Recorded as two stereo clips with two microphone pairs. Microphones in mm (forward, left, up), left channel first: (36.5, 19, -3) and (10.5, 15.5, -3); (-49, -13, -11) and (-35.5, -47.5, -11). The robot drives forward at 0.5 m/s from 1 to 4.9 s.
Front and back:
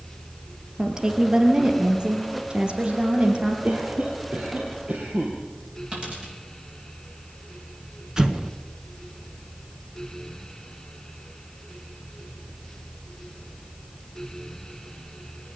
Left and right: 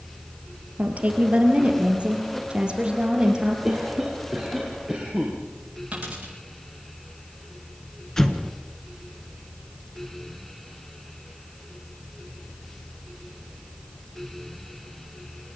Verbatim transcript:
Won't take me but a minute, Nancy. Jasper's gone and Tommy...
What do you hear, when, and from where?
0.8 s a woman speaking: 110° right, 3 m; by 3.5 s 135° right, 3.5 m
3.6 s a cough: 145° right, 3 m; by 5.3 s 150° right, 3.5 m
5.9 s a dropped coin: 125° right, 8.5 m
8.2 s an explosion: 170° left, 1.2 m